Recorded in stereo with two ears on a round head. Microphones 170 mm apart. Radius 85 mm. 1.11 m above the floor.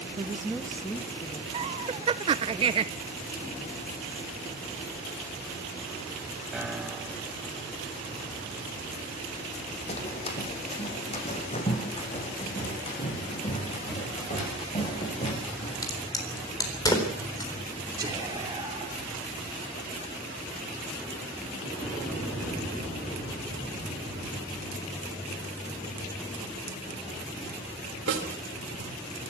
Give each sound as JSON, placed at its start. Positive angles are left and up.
{"t": 0.2, "sound": "a woman speaking", "side_deg": -30, "distance_m": 0.6}
{"t": 1.5, "sound": "laughter", "side_deg": -25, "distance_m": 0.5}
{"t": 6.5, "sound": "a piano", "side_deg": -5, "distance_m": 1.6}
{"t": 9.9, "sound": "running footsteps", "side_deg": 35, "distance_m": 3.0}
{"t": 15.8, "sound": "a crack", "side_deg": 20, "distance_m": 4.0}
{"t": 18.0, "sound": "whispering", "side_deg": -20, "distance_m": 2.5}
{"t": 21.6, "sound": "an explosion", "side_deg": 5, "distance_m": 7.0}
{"t": 28.1, "sound": "a snare drum", "side_deg": -70, "distance_m": 3.5}